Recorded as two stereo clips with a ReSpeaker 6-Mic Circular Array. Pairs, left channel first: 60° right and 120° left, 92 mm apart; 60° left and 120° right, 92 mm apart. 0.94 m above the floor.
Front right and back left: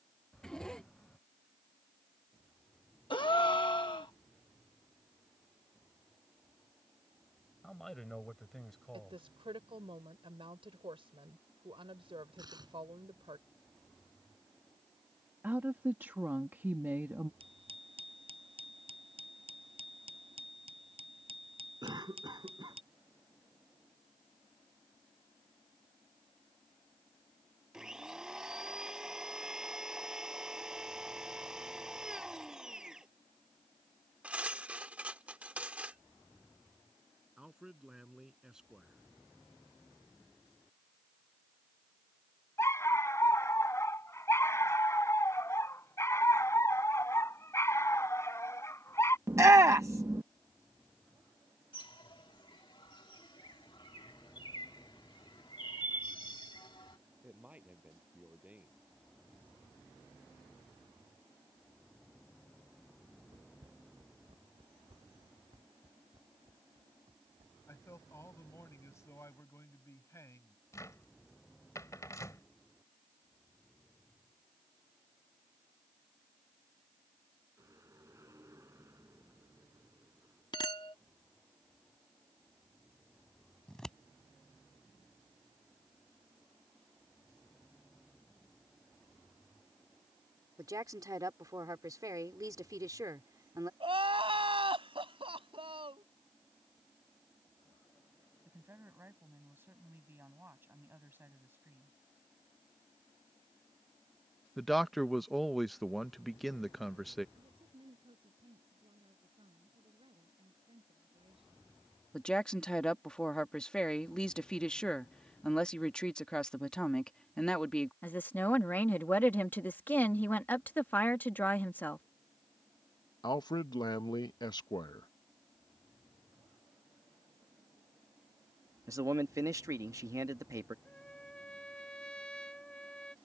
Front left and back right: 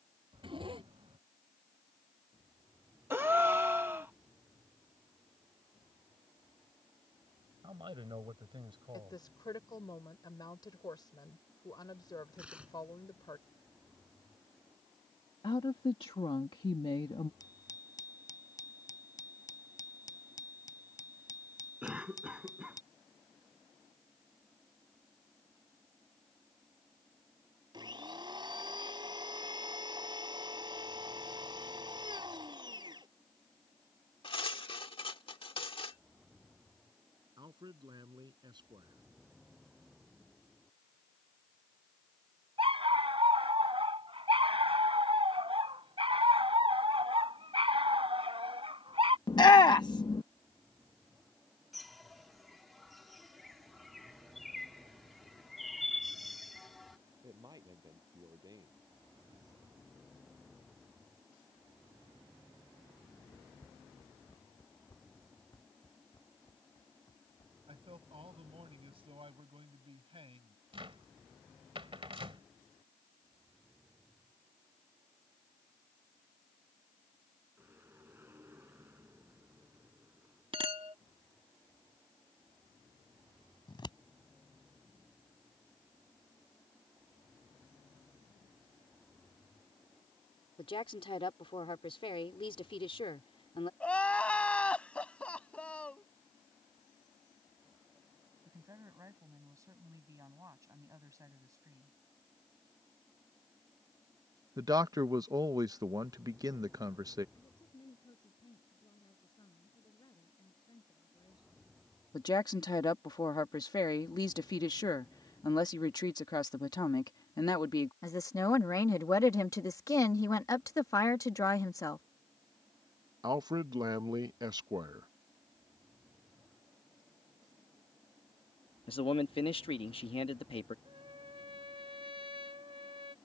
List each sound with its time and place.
0.3 s a zipper: 145° right
3.1 s a gasp: 60° right
7.6 s a man speaking: 145° right
8.9 s a woman speaking: 100° left
12.4 s tearing paper: 160° left
15.4 s a woman speaking: 55° left
17.4 s a bicycle bell: 110° left
21.8 s a cough: 160° left
27.7 s a blender: 155° right
34.2 s cutlery clinking: 45° left
37.4 s a man speaking: 155° right
42.6 s a dog barking: 120° right
49.3 s a shout: 70° left
51.7 s a bird: 30° right
57.2 s a man speaking: 165° right
63.3 s footsteps: 115° left; by 67.5 s 100° left
67.7 s a man speaking: 120° right
70.7 s a cupboard door: 115° right
77.6 s a whoosh: 175° left
80.5 s a clink: 100° right
83.7 s scissors: 25° left
90.6 s a woman speaking: 70° left
93.8 s crying: 135° left
98.5 s a woman speaking: 175° right
104.6 s a man speaking: 150° right
107.3 s a woman speaking: 100° left
112.1 s a woman speaking: 20° left
118.0 s a woman speaking: 10° left
123.2 s a man speaking: 90° right
128.9 s a man speaking: 65° left
130.8 s a trumpet: 140° right